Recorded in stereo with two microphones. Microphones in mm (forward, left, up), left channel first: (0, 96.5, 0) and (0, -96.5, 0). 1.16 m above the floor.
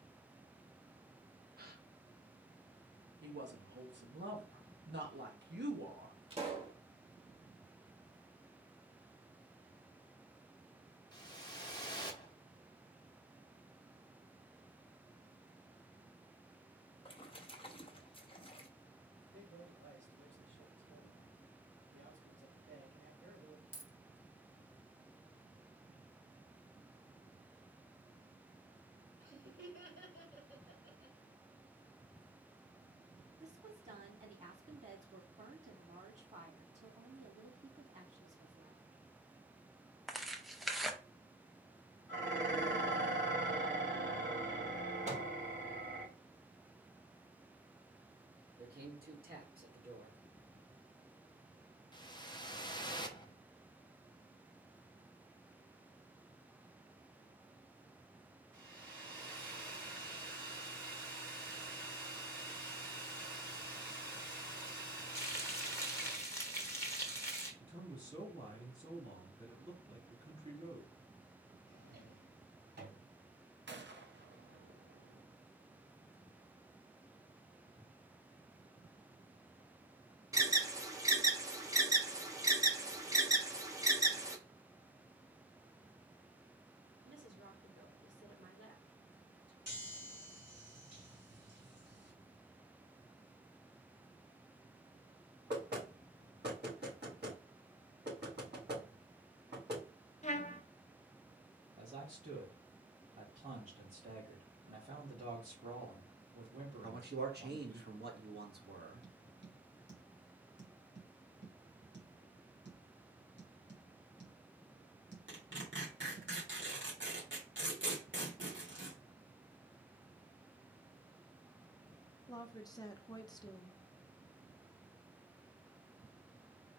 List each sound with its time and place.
1.6 s a gasp: 55° right (ahead or behind), 1.0 m
3.2 s a woman speaking: 65° right (ahead or behind), 1.3 m
6.3 s a pop: 30° right (ahead or behind), 1.1 m
11.1 s a whoosh: 20° left (ahead or behind), 0.9 m
17.1 s a splash: 30° left (ahead or behind), 0.6 m
19.2 s a man speaking: 80° right, 2.5 m
23.7 s a dropped coin: 15° left (ahead or behind), 1.3 m
29.2 s laughter: 80° right, 2.5 m
33.4 s a woman speaking: 35° right (ahead or behind), 2 m
40.1 s tearing paper: centre (ahead or behind), 0.6 m
42.1 s dishes clattering: 75° right (ahead or behind), 2 m
45.1 s a microwave: 35° right (ahead or behind), 1.5 m
48.6 s a man speaking: 50° right (ahead or behind), 2 m
51.9 s a whoosh: 20° left (ahead or behind), 0.6 m
58.5 s a hair dryer: 45° right (ahead or behind), 2.5 m
65.2 s frying: 15° left (ahead or behind), 1.1 m
67.6 s a man speaking: 35° right (ahead or behind), 3 m
71.7 s a drawer: 60° right (ahead or behind), 1.9 m
73.7 s a gunshot: 65° right (ahead or behind), 0.6 m
80.3 s an alarm: 15° right (ahead or behind), 0.7 m
87.0 s a woman speaking: 70° right (ahead or behind), 2.5 m
89.7 s a chime: 70° right (ahead or behind), 2.5 m
95.5 s knocking: 60° right (ahead or behind), 1.7 m
100.2 s a trumpet: 40° left (ahead or behind), 0.6 m
101.8 s a man speaking: 40° right (ahead or behind), 2 m
106.8 s a man speaking: 60° right (ahead or behind), 1.5 m
109.0 s tapping: 65° right (ahead or behind), 1.6 m
115.3 s tearing paper: 75° right (ahead or behind), 2.0 m
122.3 s a woman speaking: 20° left (ahead or behind), 0.6 m